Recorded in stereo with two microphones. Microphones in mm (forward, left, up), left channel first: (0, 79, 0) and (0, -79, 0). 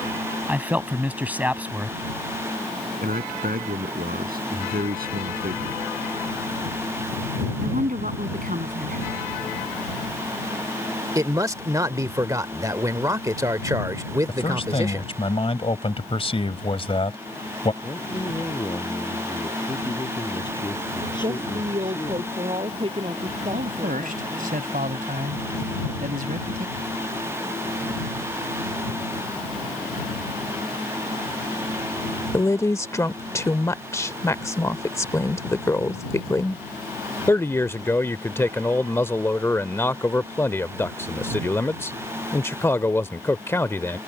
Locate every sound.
0.5 s a man speaking: 10° right (ahead or behind)
3.0 s a man speaking: 70° right (ahead or behind)
7.6 s a woman speaking: 60° right (ahead or behind)
11.2 s a man speaking: 20° right (ahead or behind)
14.3 s a man speaking: 35° left (ahead or behind)
17.8 s a man speaking: 30° left (ahead or behind)
21.2 s a woman speaking: 35° right (ahead or behind)
23.5 s a man speaking: 60° right (ahead or behind)
32.3 s a woman speaking: 20° left (ahead or behind)
37.3 s a man speaking: 15° left (ahead or behind)